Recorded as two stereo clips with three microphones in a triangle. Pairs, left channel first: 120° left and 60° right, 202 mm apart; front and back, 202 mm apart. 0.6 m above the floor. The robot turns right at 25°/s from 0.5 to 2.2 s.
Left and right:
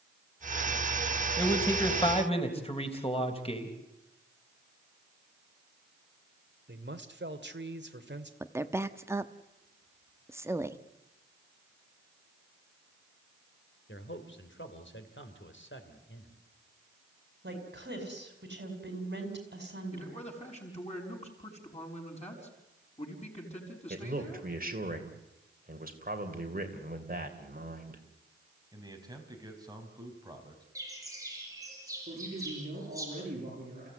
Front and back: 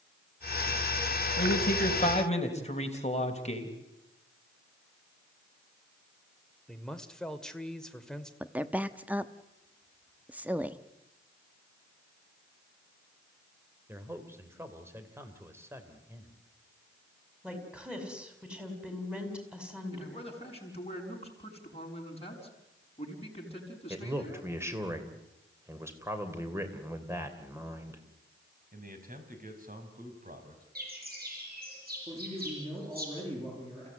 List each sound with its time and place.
1.4 s a man speaking: 35° left, 3.5 m; by 3.8 s 55° left, 3.5 m
6.7 s a man speaking: 85° right, 1.9 m
8.4 s a woman speaking: 110° right, 0.9 m
13.9 s a man speaking: 105° left, 3 m
17.4 s a woman speaking: 95° right, 5.5 m
19.9 s a man speaking: 60° left, 5.5 m
23.9 s a man speaking: 105° right, 3 m
28.7 s a man speaking: 130° right, 4 m
30.8 s a bird: 135° right, 7.5 m
32.1 s a man speaking: 110° right, 10 m